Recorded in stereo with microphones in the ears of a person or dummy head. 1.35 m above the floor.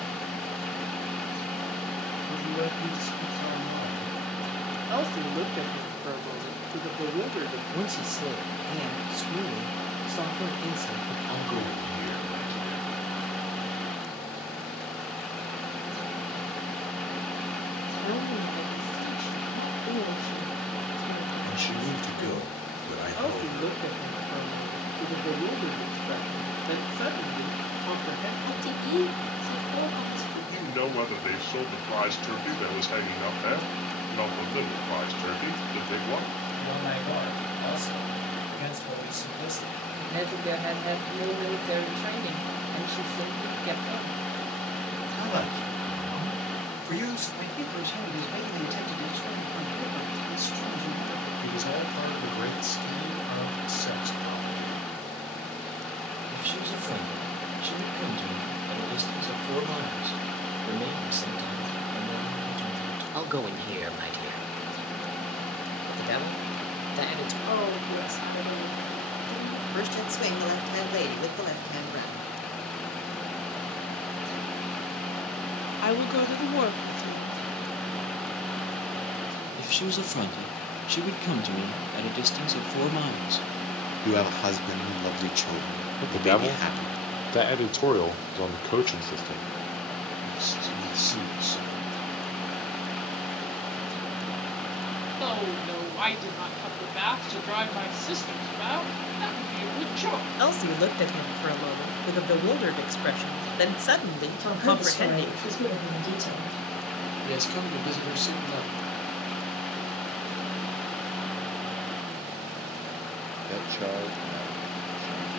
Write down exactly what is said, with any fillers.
you let these speak online? Elsie looked at him for a moment with a bewildered look. When she slipped, and, swooning, saw for an instant an uncle here. And she moved to go, but I Elsie looked at him for a moment with a bewildered expression, then suddenly comprehended. What to eat? She told us. Did you know whether they sold the prize turkey that was hanging up there? Not the little prize turkey, the big one? One I guard, also, against holy simplicity. Netica had had no military training, and she simply kept on. How about you, Mom? For years, my paper has handled his vaguely attempted to destroy the Prime Paper with strange and wonderful. It is all part of a great scheme of sex propagating. If she was afraid of him, she would come to him at a distance of four miles, remaining some time, and then return. I'll go in here, my dear. With the devil? The editor. Oh, yes, I believe. First head swing, the left-hand lady with the left-hand round. I will go to the work with you. If she was affronted, she would come to me at a distance of four miles. You have a husband and lovely children. With the You'll devil? Be happy. That editorial is on the coaching system. This is not serious, sir. Oh, no, I did not cut the bath to drive my sisters about. That would be a good joke. Elsie looked at him for a moment with a bewildered expression, then suddenly, oh, comprehending. Please give me more detail. He has come to visit her sick mother. That child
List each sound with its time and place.
2.3 s a man speaking: 65° left (ahead or behind), 3.5 m
4.9 s a woman speaking: 15° right (ahead or behind), 1.2 m
7.7 s a man speaking: centre (ahead or behind), 0.8 m
11.3 s a man speaking: 15° left (ahead or behind), 4.5 m
18.0 s a woman speaking: 55° left (ahead or behind), 1.8 m
21.4 s a man speaking: 65° left (ahead or behind), 3.5 m
23.2 s a woman speaking: 15° left (ahead or behind), 1.8 m
28.5 s a woman speaking: 90° left, 4.5 m
30.5 s a man speaking: 25° left (ahead or behind), 1.9 m
36.6 s a man speaking: 55° left (ahead or behind), 3.5 m
40.0 s a woman speaking: 15° right (ahead or behind), 3.5 m
45.2 s a man speaking: 15° left (ahead or behind), 3.5 m
47.4 s a man speaking: 10° left (ahead or behind), 3 m
51.4 s a man speaking: 80° left, 2.5 m
56.3 s a man speaking: 10° right (ahead or behind), 2.5 m
63.1 s a man speaking: 10° right (ahead or behind), 1.1 m
65.9 s a man speaking: 55° left (ahead or behind), 1.7 m
67.5 s a woman speaking: 65° left (ahead or behind), 2.5 m
69.7 s a woman speaking: 75° left (ahead or behind), 2 m
75.8 s a woman speaking: 60° left (ahead or behind), 0.6 m
79.6 s a man speaking: 40° left (ahead or behind), 1.2 m
84.0 s a man speaking: 45° left (ahead or behind), 0.9 m
86.0 s a man speaking: 30° left (ahead or behind), 0.7 m
90.2 s a man speaking: 20° left (ahead or behind), 4.5 m
95.2 s a woman speaking: 5° right (ahead or behind), 1.8 m
100.4 s a woman speaking: 80° left, 1.0 m
104.4 s a woman speaking: 85° left, 3.5 m
107.2 s a man speaking: 35° left (ahead or behind), 2 m
113.5 s a man speaking: 15° right (ahead or behind), 0.7 m